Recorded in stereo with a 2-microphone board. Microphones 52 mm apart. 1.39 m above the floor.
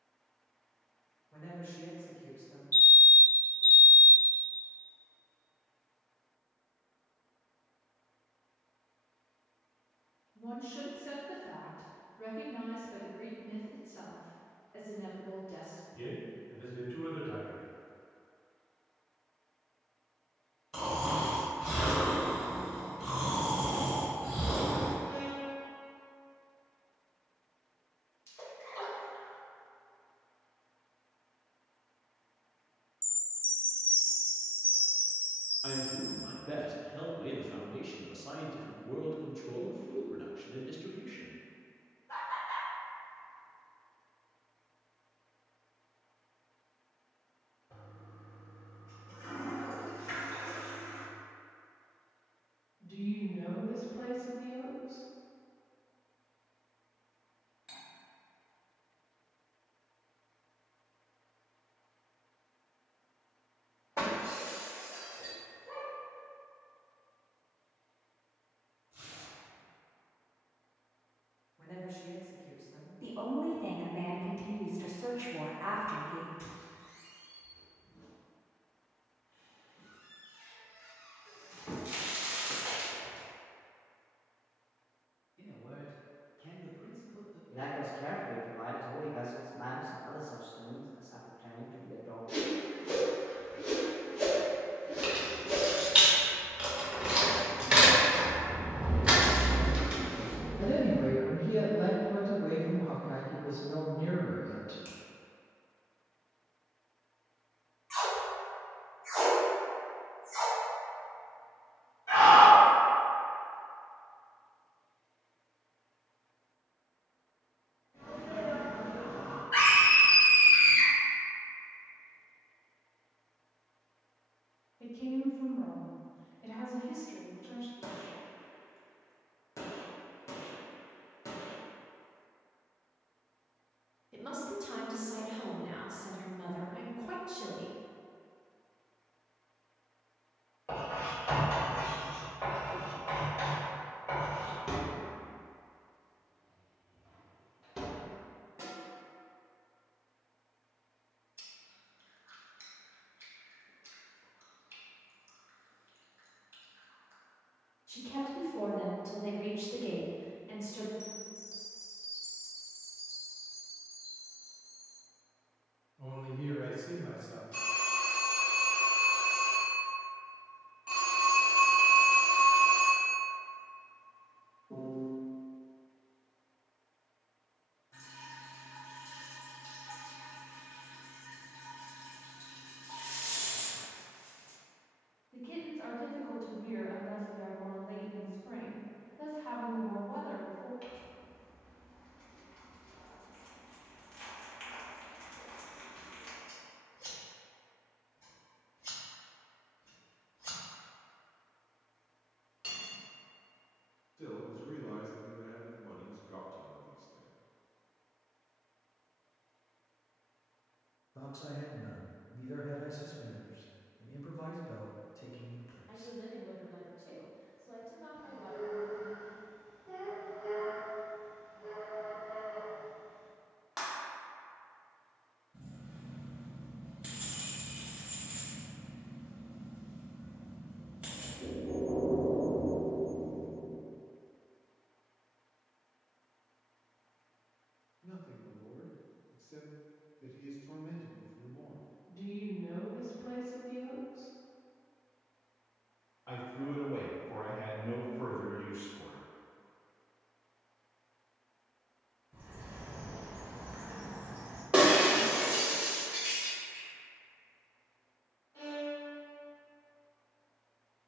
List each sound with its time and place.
1.3 s a woman speaking: 40° left (ahead or behind), 1.2 m
2.7 s a fire alarm: 40° left (ahead or behind), 1.9 m
10.3 s a woman speaking: 50° left (ahead or behind), 1.7 m
15.9 s a man speaking: 60° left (ahead or behind), 1.3 m
20.7 s snoring: centre (ahead or behind), 1.0 m
25.0 s a violin: 55° left (ahead or behind), 1.9 m
28.3 s a splash: 60° left (ahead or behind), 0.9 m
33.0 s a chime: 40° right (ahead or behind), 0.5 m
35.6 s a man speaking: centre (ahead or behind), 0.7 m
42.1 s laughter: 60° left (ahead or behind), 1.1 m
47.7 s a toilet flushing: 80° left, 1.8 m
52.8 s a woman speaking: 80° left, 1.4 m
57.7 s cutlery clinking: 10° right (ahead or behind), 0.8 m
64.0 s breaking glass: 55° left (ahead or behind), 1.9 m
68.9 s tearing paper: 40° right (ahead or behind), 0.8 m
71.6 s a woman speaking: 65° left (ahead or behind), 1.5 m
73.0 s a woman speaking: 60° right (ahead or behind), 0.7 m
76.4 s a squeak: 70° left (ahead or behind), 2.0 m
81.6 s a crack: 30° right (ahead or behind), 0.7 m
85.4 s a man speaking: 75° left (ahead or behind), 1.8 m
87.5 s a man speaking: 80° left, 1.3 m
92.3 s a whoosh: 15° left (ahead or behind), 0.8 m
95.0 s keys jangling: 20° right (ahead or behind), 0.6 m
100.6 s a woman speaking: 70° left (ahead or behind), 1.4 m
104.8 s a finger snap: 45° right (ahead or behind), 0.6 m
107.9 s tape being pulled: 10° left (ahead or behind), 0.8 m
112.1 s a scream: 75° left (ahead or behind), 1.4 m
117.9 s a sneeze: 60° left (ahead or behind), 1.5 m
119.5 s a scream: 60° left (ahead or behind), 1.7 m
124.8 s a woman speaking: 70° left (ahead or behind), 1.0 m
127.8 s a gunshot: 65° left (ahead or behind), 0.5 m
134.1 s a woman speaking: 10° right (ahead or behind), 0.6 m
140.7 s writing: 55° left (ahead or behind), 1.9 m
144.7 s a thud: 5° right (ahead or behind), 0.7 m
148.6 s a snare drum: 60° right (ahead or behind), 0.7 m
151.4 s chewing: 45° right (ahead or behind), 0.6 m
157.9 s a woman speaking: 65° left (ahead or behind), 1.2 m
161.0 s a chime: 70° left (ahead or behind), 0.8 m
166.0 s a man speaking: 15° right (ahead or behind), 0.8 m
167.5 s a phone ringing: 25° left (ahead or behind), 1.3 m
170.9 s a phone ringing: 10° right (ahead or behind), 1.2 m
174.7 s a piano: 70° left (ahead or behind), 1.5 m
177.9 s dripping: 65° left (ahead or behind), 1.0 m
182.8 s a rattle: 40° left (ahead or behind), 1.5 m
185.3 s a woman speaking: 75° left (ahead or behind), 1.9 m
190.8 s crumpling: 20° left (ahead or behind), 0.9 m
196.5 s scissors: 55° left (ahead or behind), 1.9 m
202.6 s cutlery clinking: 25° right (ahead or behind), 0.8 m
204.2 s a man speaking: 70° left (ahead or behind), 1.0 m
211.2 s a man speaking: 85° left, 0.5 m
215.9 s a woman speaking: 75° left (ahead or behind), 2.0 m
218.2 s a squeak: 10° left (ahead or behind), 1.2 m
223.8 s breaking glass: 10° right (ahead or behind), 0.7 m
225.5 s keys jangling: 25° right (ahead or behind), 0.8 m
231.4 s knocking: 50° left (ahead or behind), 0.9 m
238.0 s a man speaking: 70° left (ahead or behind), 1.4 m
242.1 s a woman speaking: 80° left, 1.3 m
246.3 s a man speaking: 55° left (ahead or behind), 1.1 m
252.3 s a bird: 35° right (ahead or behind), 0.6 m
254.7 s breaking glass: 25° right (ahead or behind), 0.7 m
256.7 s a finger snap: 45° left (ahead or behind), 1.0 m
258.5 s a violin: 75° left (ahead or behind), 1.9 m